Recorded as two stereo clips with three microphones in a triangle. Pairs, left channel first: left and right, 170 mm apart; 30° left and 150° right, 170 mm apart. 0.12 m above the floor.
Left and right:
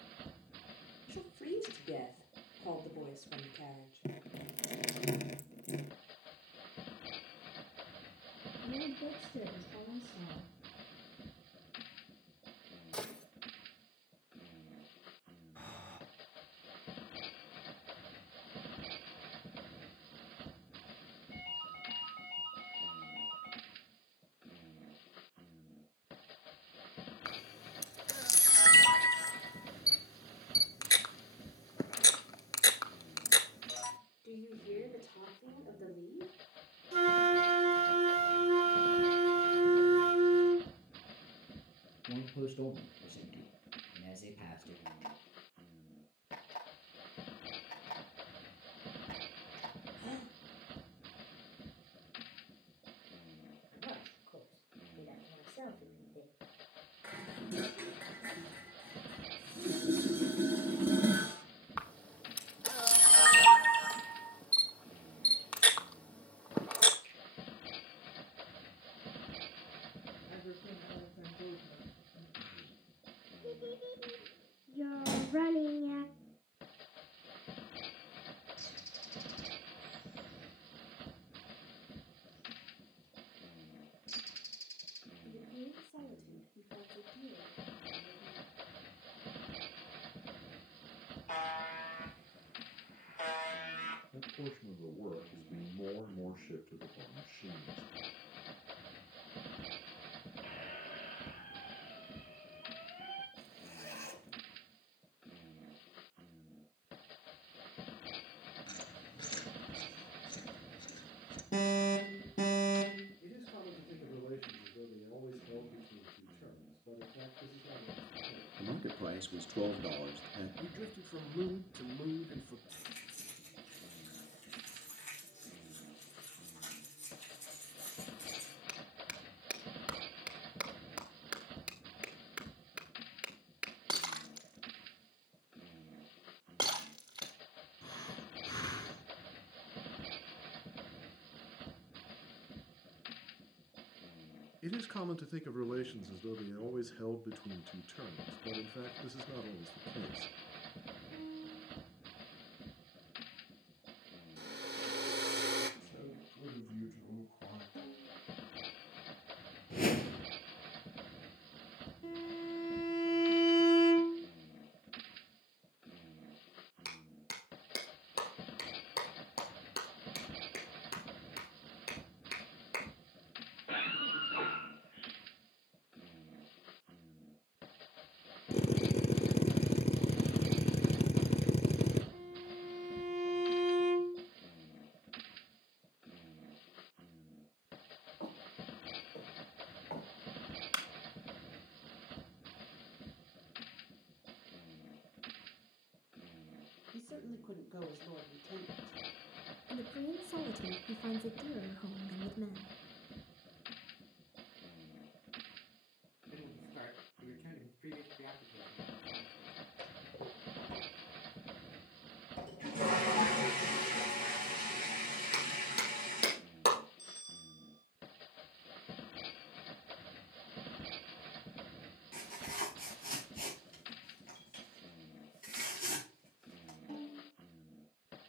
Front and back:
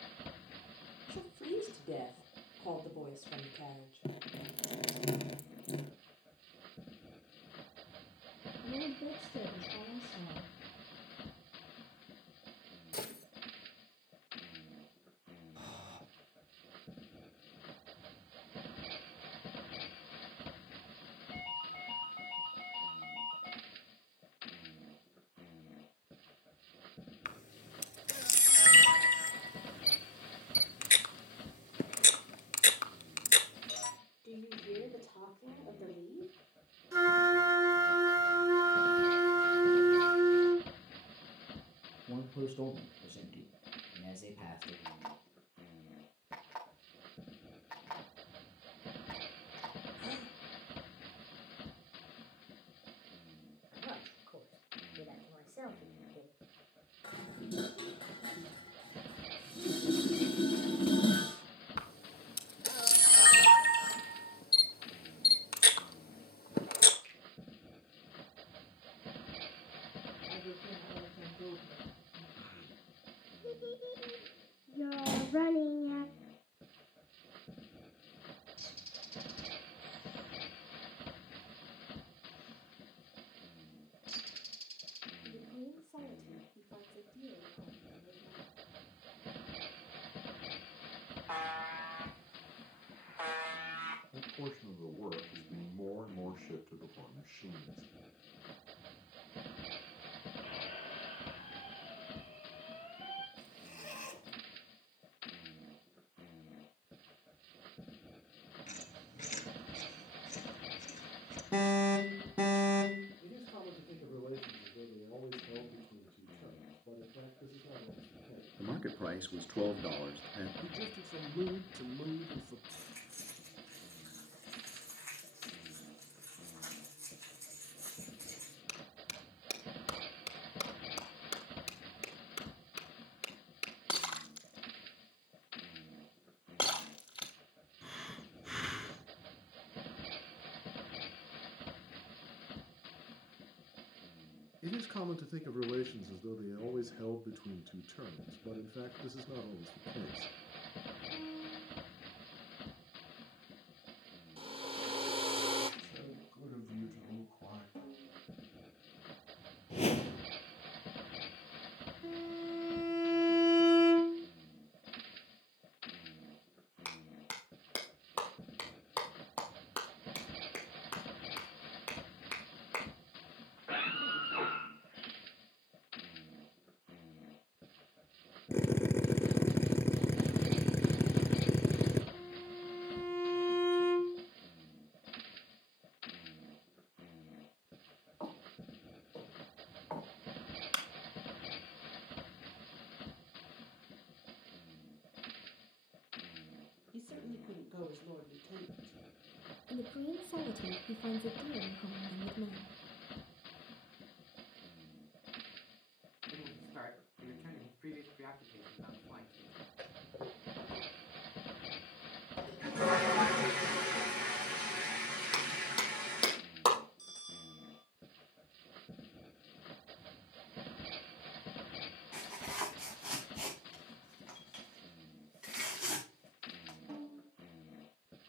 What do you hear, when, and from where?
1.1 s a woman speaking: 70° left, 3.5 m
4.0 s dripping: 75° left, 0.7 m
8.6 s a woman speaking: 90° left, 1.9 m
12.9 s a gunshot: 5° left, 1.0 m
15.6 s breathing: 165° left, 1.8 m
21.3 s a ringtone: 90° left, 4 m
27.2 s a camera shutter: 30° left, 0.6 m
34.2 s a woman speaking: 80° left, 6 m
36.9 s a flute: 85° right, 0.7 m
42.1 s a man speaking: 105° left, 3 m
44.9 s an alarm clock: 125° left, 6.5 m
50.0 s a gasp: 135° left, 6.5 m
53.7 s a woman speaking: 135° left, 7 m
57.0 s dishes clattering: 15° right, 1.1 m
61.8 s a camera shutter: 10° left, 1.0 m
67.0 s a finger snap: 120° left, 4.5 m
70.3 s a woman speaking: 95° left, 4.5 m
72.4 s a child speaking: 25° right, 0.8 m
75.0 s a gunshot: 155° left, 2 m
78.6 s a bird: 165° left, 1.8 m
85.2 s a woman speaking: 115° left, 7 m
91.3 s a buzzer: 130° left, 2 m
94.1 s a man speaking: 120° left, 6.5 m
100.4 s a squeak: 70° left, 1.9 m
103.4 s a zipper: 20° left, 2 m
108.7 s a squeak: 40° left, 1.6 m
111.5 s an alarm: 130° left, 7 m
113.2 s a man speaking: 75° left, 4.5 m
118.6 s a man speaking: 75° right, 1.4 m
120.6 s a man speaking: 165° left, 1.9 m
122.7 s keys jangling: 135° left, 3.5 m
128.7 s a clap: 10° right, 1.5 m
133.9 s breaking glass: 30° right, 1.5 m
137.8 s breathing: 125° left, 0.7 m
144.6 s a man speaking: 175° left, 1.2 m
151.1 s a piano: 120° left, 7.5 m
154.4 s a hair dryer: 95° right, 1.2 m
155.8 s a man speaking: 75° left, 6.5 m
157.8 s a snare drum: 85° left, 5 m
159.7 s a whoosh: 70° left, 0.6 m
162.0 s a violin: 140° left, 2.5 m
166.8 s a clap: 110° left, 3 m
173.6 s a scream: 140° left, 4.5 m
178.5 s a drill: 95° left, 0.6 m
182.1 s a violin: 45° right, 1.3 m
188.2 s footsteps: 95° left, 4 m; by 190.1 s 110° left, 3.5 m
190.7 s a clap: 120° right, 1.3 m
196.9 s a woman speaking: 155° left, 3.5 m
199.7 s a woman speaking: 35° left, 1.5 m
206.3 s a man speaking: 125° left, 8.5 m
209.8 s a toilet flushing: 125° left, 6.5 m
215.3 s a clap: 90° left, 4 m
217.0 s a bell: 95° left, 3 m
222.1 s tearing paper: 125° left, 5 m
226.9 s a snare drum: 130° left, 7.5 m